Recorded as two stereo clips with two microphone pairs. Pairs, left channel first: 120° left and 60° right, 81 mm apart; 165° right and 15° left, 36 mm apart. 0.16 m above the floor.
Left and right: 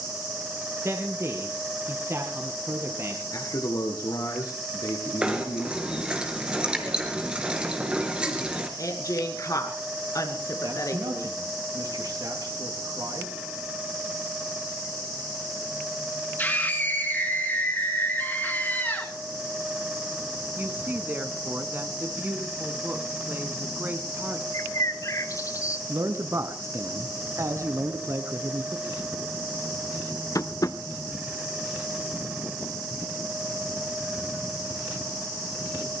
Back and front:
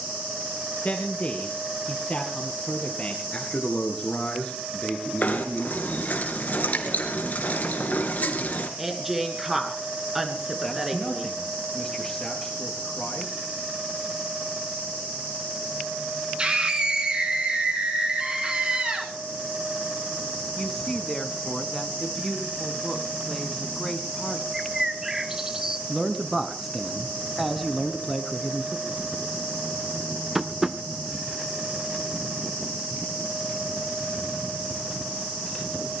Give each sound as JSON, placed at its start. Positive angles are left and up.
{"t": 0.7, "sound": "a man speaking", "azimuth_deg": -115, "distance_m": 3.0}
{"t": 3.3, "sound": "a man speaking", "azimuth_deg": 140, "distance_m": 2.5}
{"t": 5.2, "sound": "knocking", "azimuth_deg": -135, "distance_m": 2.5}
{"t": 8.8, "sound": "a woman speaking", "azimuth_deg": 100, "distance_m": 2.5}
{"t": 10.6, "sound": "a man speaking", "azimuth_deg": -85, "distance_m": 3.5}
{"t": 16.4, "sound": "a scream", "azimuth_deg": 70, "distance_m": 2.0}
{"t": 20.6, "sound": "a woman speaking", "azimuth_deg": -95, "distance_m": 1.1}
{"t": 24.5, "sound": "a bird", "azimuth_deg": 90, "distance_m": 0.8}
{"t": 25.9, "sound": "a man speaking", "azimuth_deg": -75, "distance_m": 1.4}
{"t": 30.4, "sound": "tapping", "azimuth_deg": 100, "distance_m": 0.8}